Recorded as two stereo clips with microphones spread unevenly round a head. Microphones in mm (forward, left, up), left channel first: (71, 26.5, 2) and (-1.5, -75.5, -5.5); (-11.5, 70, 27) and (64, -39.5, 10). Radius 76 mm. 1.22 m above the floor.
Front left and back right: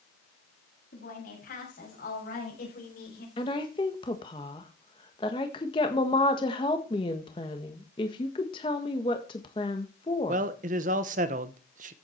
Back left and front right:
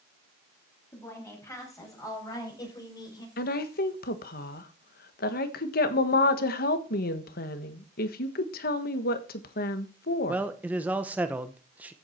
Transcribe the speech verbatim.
The boy may pass as all right if we meet him. And I think, Papa, that I could get Mamma to help me in planning, if you could tell me what to plan for. Well, it is all settled.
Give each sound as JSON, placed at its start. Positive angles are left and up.
{"t": 0.9, "sound": "a woman speaking", "azimuth_deg": 55, "distance_m": 8.5}
{"t": 3.4, "sound": "a woman speaking", "azimuth_deg": 115, "distance_m": 1.5}
{"t": 10.3, "sound": "a man speaking", "azimuth_deg": -130, "distance_m": 1.1}